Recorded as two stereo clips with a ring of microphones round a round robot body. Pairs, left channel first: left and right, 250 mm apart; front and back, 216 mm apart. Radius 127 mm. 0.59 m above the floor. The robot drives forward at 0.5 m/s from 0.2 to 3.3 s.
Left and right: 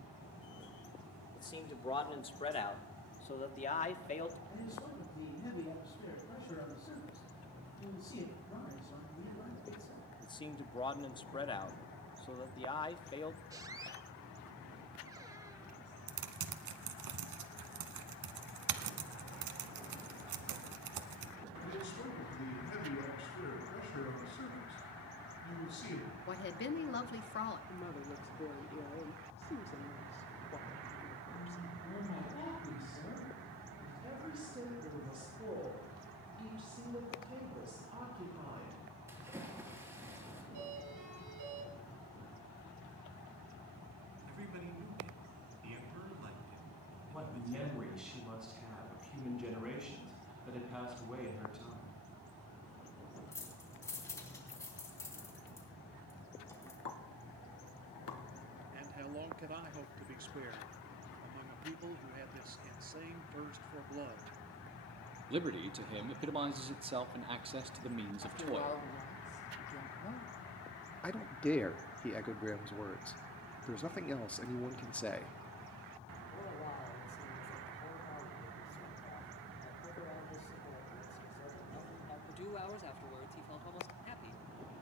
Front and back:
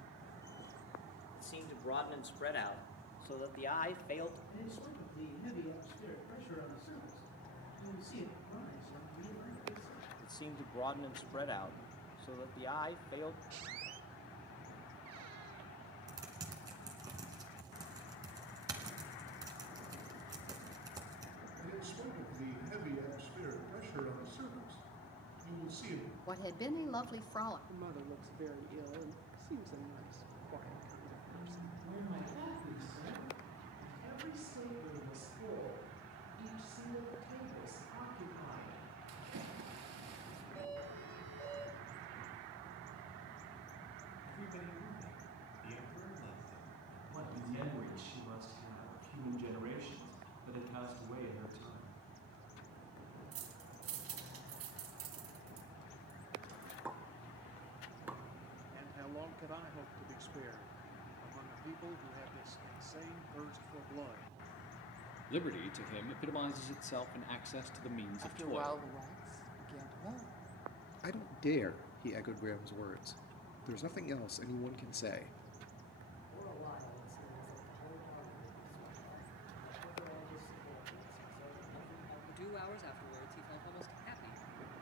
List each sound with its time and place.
1.4 s a man speaking: 20° left, 1.9 m; by 4.4 s 40° left, 1.2 m
4.5 s a man speaking: 15° left, 6.5 m
10.2 s a man speaking: 45° left, 0.8 m
13.5 s a squeak: 165° right, 0.6 m
16.1 s typing on a keyboard: 105° right, 1.2 m
21.6 s a man speaking: 135° left, 8.5 m
26.3 s a woman speaking: 65° left, 1.2 m
27.7 s a woman speaking: 150° left, 1.0 m
31.2 s a woman speaking: 155° left, 7.5 m
34.0 s a woman speaking: 160° right, 6 m
39.1 s a splash: 170° right, 5 m
40.5 s a doorbell: 85° right, 10 m
44.3 s a man speaking: 60° right, 6 m
46.9 s a man speaking: 175° right, 7 m
53.3 s keys jangling: 170° left, 3.5 m
56.9 s a pop: 100° left, 2.5 m
58.7 s a man speaking: 115° right, 0.8 m
65.3 s a man speaking: 35° right, 0.8 m
68.2 s a woman speaking: 90° left, 1.1 m
71.0 s a man speaking: 5° left, 0.7 m
76.3 s a man speaking: 25° left, 4.5 m
82.3 s a man speaking: 30° left, 1.1 m